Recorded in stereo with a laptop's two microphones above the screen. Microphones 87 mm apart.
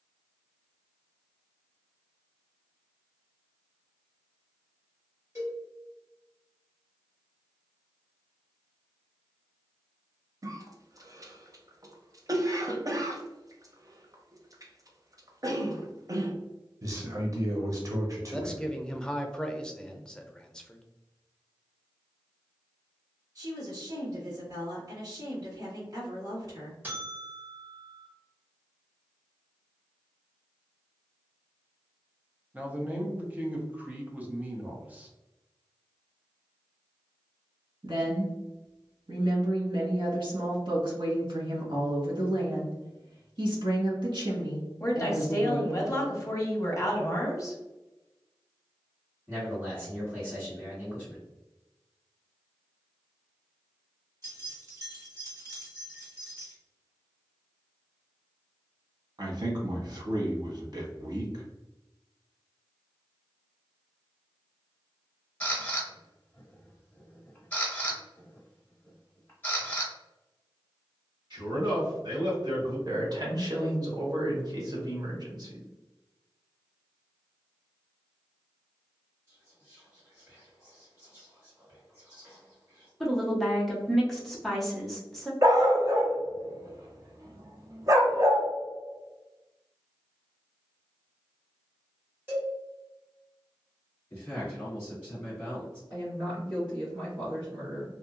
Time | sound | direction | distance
5.3 | a cowbell | 35° right (ahead or behind) | 1.8 m
10.4 | a cough | 40° right (ahead or behind) | 0.6 m
16.8 | a man speaking | 40° right (ahead or behind) | 0.6 m
18.3 | a man speaking | 10° left (ahead or behind) | 0.5 m
23.4 | a woman speaking | 45° right (ahead or behind) | 2.0 m
26.8 | a buzzer | 20° right (ahead or behind) | 0.8 m
32.5 | a man speaking | 20° right (ahead or behind) | 0.6 m
37.8 | a woman speaking | 65° right (ahead or behind) | 1.4 m
44.8 | a woman speaking | 35° left (ahead or behind) | 0.8 m
49.3 | a man speaking | 30° right (ahead or behind) | 2.0 m
54.2 | keys jangling | 45° right (ahead or behind) | 2.0 m
59.2 | a man speaking | 55° right (ahead or behind) | 1.0 m
65.4 | a camera shutter | 20° left (ahead or behind) | 0.9 m
71.3 | a man speaking | 60° right (ahead or behind) | 1.8 m
72.8 | a man speaking | 50° right (ahead or behind) | 1.0 m
79.3 | whispering | 30° right (ahead or behind) | 1.8 m
83.0 | a woman speaking | centre (ahead or behind) | 0.6 m
85.4 | a dog barking | 40° right (ahead or behind) | 0.6 m
92.3 | a cowbell | 25° right (ahead or behind) | 1.3 m
94.1 | a man speaking | 20° left (ahead or behind) | 1.3 m
95.9 | a woman speaking | 45° right (ahead or behind) | 1.3 m